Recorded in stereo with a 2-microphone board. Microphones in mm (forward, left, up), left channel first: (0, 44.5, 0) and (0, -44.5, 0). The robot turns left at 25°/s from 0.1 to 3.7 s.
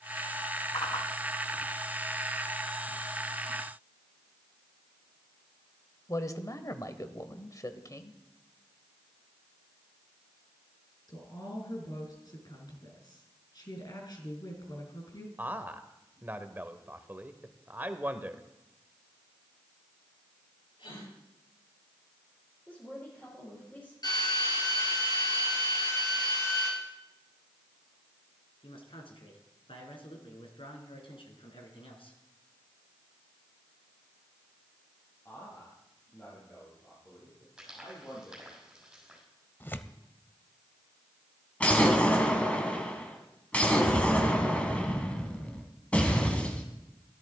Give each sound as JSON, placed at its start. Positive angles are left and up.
{"t": 0.7, "sound": "a whoosh", "side_deg": 55, "distance_m": 1.7}
{"t": 6.1, "sound": "a man speaking", "side_deg": 40, "distance_m": 1.1}
{"t": 11.1, "sound": "a woman speaking", "side_deg": 50, "distance_m": 4.0}
{"t": 15.4, "sound": "a man speaking", "side_deg": -20, "distance_m": 1.0}
{"t": 20.8, "sound": "a gasp", "side_deg": 70, "distance_m": 8.0}
{"t": 22.7, "sound": "a woman speaking", "side_deg": 15, "distance_m": 8.0}
{"t": 24.0, "sound": "a drill", "side_deg": 45, "distance_m": 7.0}
{"t": 28.6, "sound": "a man speaking", "side_deg": 75, "distance_m": 3.5}
{"t": 35.2, "sound": "a man speaking", "side_deg": 35, "distance_m": 7.5}
{"t": 37.6, "sound": "frying", "side_deg": -5, "distance_m": 6.5}
{"t": 39.6, "sound": "tearing paper", "side_deg": 25, "distance_m": 0.7}
{"t": 41.6, "sound": "an explosion", "side_deg": 15, "distance_m": 1.9}